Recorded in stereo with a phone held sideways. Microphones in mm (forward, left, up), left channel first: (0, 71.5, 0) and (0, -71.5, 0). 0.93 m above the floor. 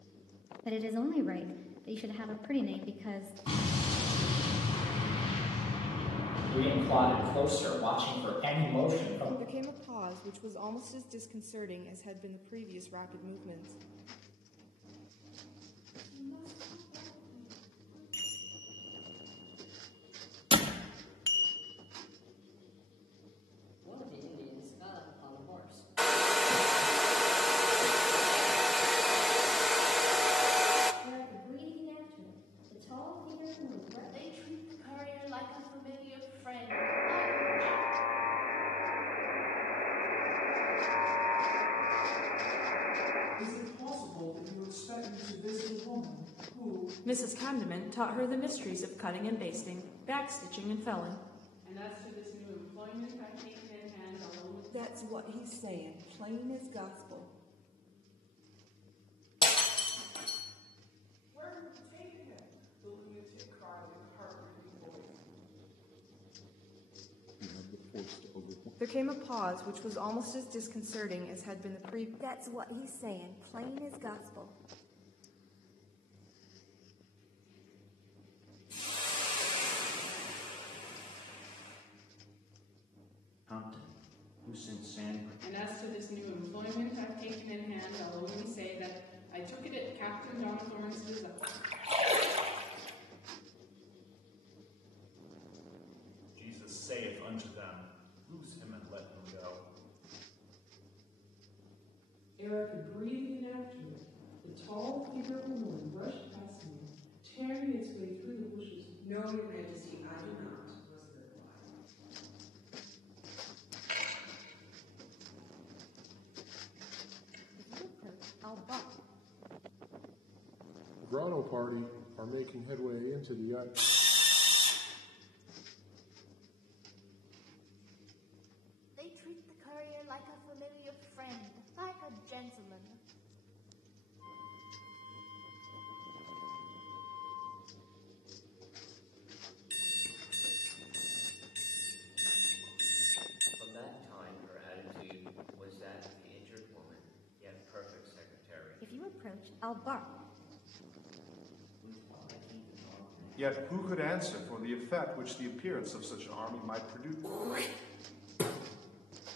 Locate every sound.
0.7 s a woman speaking: 5° right (ahead or behind), 1.2 m
3.5 s an explosion: 40° left (ahead or behind), 6 m
6.5 s a man speaking: 45° left (ahead or behind), 6 m
9.4 s a woman speaking: 55° right (ahead or behind), 0.5 m
15.9 s a woman speaking: 50° left (ahead or behind), 6 m
18.1 s a chime: 20° left (ahead or behind), 0.6 m
20.5 s a door slam: 35° right (ahead or behind), 0.6 m
23.8 s a man speaking: 45° left (ahead or behind), 2 m
26.0 s a hair dryer: centre (ahead or behind), 0.6 m
31.0 s a woman speaking: 35° left (ahead or behind), 4.5 m
34.1 s a woman speaking: 5° left (ahead or behind), 6.5 m
36.7 s a buzzer: 75° left (ahead or behind), 3 m
43.4 s a woman speaking: 30° left (ahead or behind), 6 m
47.0 s a woman speaking: 15° left (ahead or behind), 1.0 m
51.6 s a woman speaking: 20° left (ahead or behind), 3 m
54.7 s a woman speaking: 45° right (ahead or behind), 1.1 m
59.4 s breaking glass: 40° left (ahead or behind), 2.5 m
61.3 s a woman speaking: 35° left (ahead or behind), 4 m
67.4 s a man speaking: 50° left (ahead or behind), 0.7 m
68.8 s a woman speaking: 5° right (ahead or behind), 0.8 m
72.2 s a woman speaking: 15° right (ahead or behind), 0.5 m
78.7 s a hiss: 35° left (ahead or behind), 3.5 m
83.5 s a man speaking: 5° left (ahead or behind), 1.2 m
85.4 s a woman speaking: 70° left (ahead or behind), 2.5 m
91.4 s a splash: 45° right (ahead or behind), 1.0 m
96.4 s a man speaking: 25° right (ahead or behind), 2.5 m
102.4 s a woman speaking: 40° left (ahead or behind), 3.5 m
109.0 s a woman speaking: 80° left, 4 m
113.9 s a dropped coin: 70° right (ahead or behind), 1.0 m
117.6 s a woman speaking: 30° right (ahead or behind), 0.9 m
121.0 s a man speaking: 30° right (ahead or behind), 0.8 m
123.8 s a drill: 35° right (ahead or behind), 1.6 m
129.0 s a woman speaking: 15° right (ahead or behind), 0.9 m
134.2 s a flute: 30° left (ahead or behind), 1.4 m
139.7 s an alarm clock: 65° right (ahead or behind), 1.1 m
143.6 s a man speaking: centre (ahead or behind), 3.5 m
148.8 s a woman speaking: 15° left (ahead or behind), 0.9 m
151.8 s a man speaking: 60° left (ahead or behind), 2.5 m
153.4 s a man speaking: 5° left (ahead or behind), 1.4 m
157.2 s throat clearing: 10° right (ahead or behind), 1.0 m